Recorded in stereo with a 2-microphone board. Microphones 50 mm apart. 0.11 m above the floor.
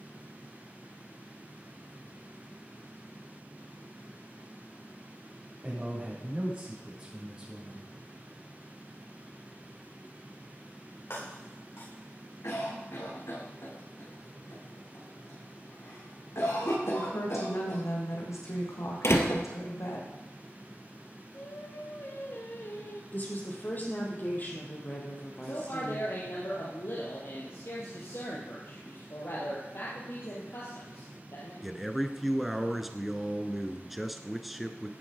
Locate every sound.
5.6 s a man speaking: 25° right (ahead or behind), 6.5 m
11.1 s breaking glass: 55° left (ahead or behind), 9 m
12.4 s a cough: 75° left (ahead or behind), 7.5 m
16.9 s a woman speaking: 75° left (ahead or behind), 6.5 m
19.0 s a door slam: 60° left (ahead or behind), 2 m
21.3 s singing: 50° left (ahead or behind), 2 m
23.1 s a woman speaking: 35° left (ahead or behind), 4 m
25.4 s a man speaking: 60° left (ahead or behind), 3.5 m
31.6 s a man speaking: centre (ahead or behind), 1.2 m